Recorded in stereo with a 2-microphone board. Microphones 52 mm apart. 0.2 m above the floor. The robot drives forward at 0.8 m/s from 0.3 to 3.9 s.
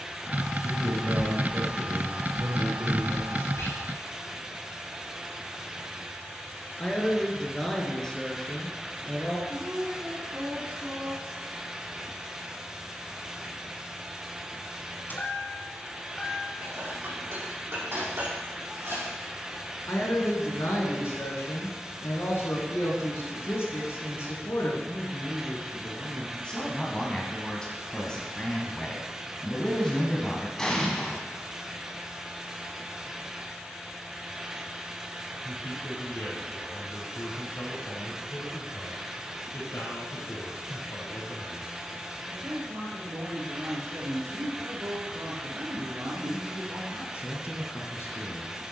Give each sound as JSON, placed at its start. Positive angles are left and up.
{"t": 0.6, "sound": "a man speaking", "side_deg": -55, "distance_m": 4.0}
{"t": 3.6, "sound": "whispering", "side_deg": 65, "distance_m": 4.5}
{"t": 6.8, "sound": "a man speaking", "side_deg": 15, "distance_m": 2.5}
{"t": 9.5, "sound": "a woman speaking", "side_deg": -35, "distance_m": 1.6}
{"t": 15.1, "sound": "a chime", "side_deg": 40, "distance_m": 1.4}
{"t": 16.6, "sound": "dishes clattering", "side_deg": -50, "distance_m": 5.5}
{"t": 19.9, "sound": "a man speaking", "side_deg": 55, "distance_m": 2.5}
{"t": 24.9, "sound": "a man speaking", "side_deg": 45, "distance_m": 2.0}
{"t": 26.4, "sound": "a man speaking", "side_deg": 20, "distance_m": 1.5}
{"t": 30.6, "sound": "an explosion", "side_deg": 10, "distance_m": 1.6}
{"t": 35.4, "sound": "a man speaking", "side_deg": 75, "distance_m": 5.0}
{"t": 42.2, "sound": "a man speaking", "side_deg": -80, "distance_m": 4.5}
{"t": 47.1, "sound": "a man speaking", "side_deg": 50, "distance_m": 1.9}